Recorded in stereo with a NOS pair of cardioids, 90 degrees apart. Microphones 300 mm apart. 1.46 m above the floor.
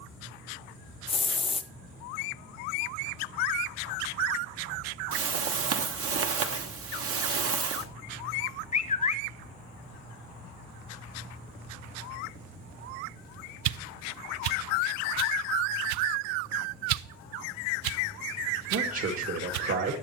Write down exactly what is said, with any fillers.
Church right outside.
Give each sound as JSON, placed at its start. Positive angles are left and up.
{"t": 1.1, "sound": "a hiss", "azimuth_deg": 20, "distance_m": 0.7}
{"t": 5.1, "sound": "a whoosh", "azimuth_deg": -50, "distance_m": 1.2}
{"t": 8.7, "sound": "a bird", "azimuth_deg": 25, "distance_m": 0.6}
{"t": 13.7, "sound": "a whoosh", "azimuth_deg": -70, "distance_m": 0.5}
{"t": 18.7, "sound": "a man speaking", "azimuth_deg": -50, "distance_m": 1.8}